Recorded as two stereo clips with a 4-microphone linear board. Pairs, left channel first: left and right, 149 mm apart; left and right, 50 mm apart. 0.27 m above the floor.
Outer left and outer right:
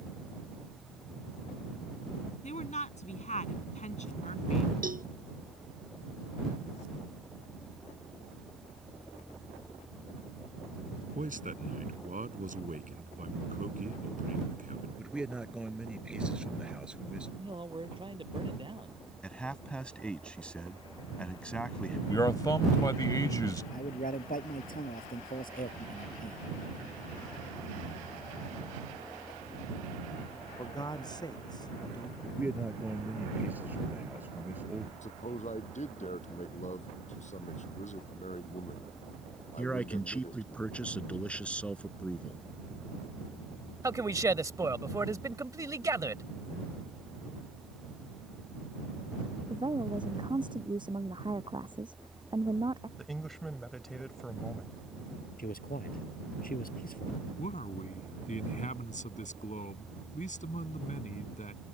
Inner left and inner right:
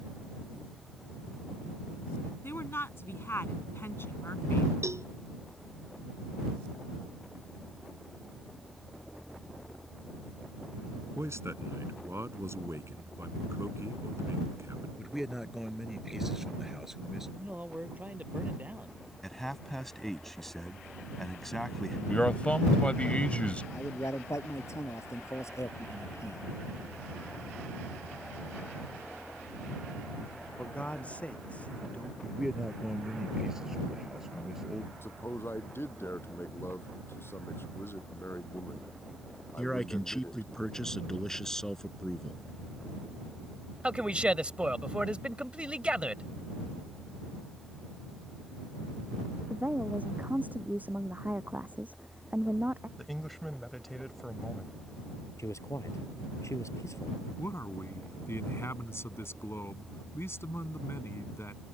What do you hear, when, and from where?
2.4 s a woman speaking: 55° left (ahead or behind)
4.8 s a cowbell: 70° right (ahead or behind)
11.2 s a man speaking: 65° right (ahead or behind)
15.0 s a man speaking: 5° right (ahead or behind)
17.4 s a man speaking: 35° right (ahead or behind)
19.2 s a man speaking: 5° left (ahead or behind)
22.1 s a man speaking: 25° left (ahead or behind)
23.7 s a man speaking: 70° left (ahead or behind)
30.6 s a man speaking: 30° left (ahead or behind)
32.2 s a man speaking: 10° right (ahead or behind)
35.0 s a man speaking: 55° left (ahead or behind)
39.6 s a man speaking: 10° left (ahead or behind)
43.8 s a man speaking: 20° right (ahead or behind)
49.5 s a woman speaking: 30° right (ahead or behind)
53.0 s a man speaking: centre (ahead or behind)
55.4 s a man speaking: 75° left (ahead or behind)
57.4 s a man speaking: 60° left (ahead or behind)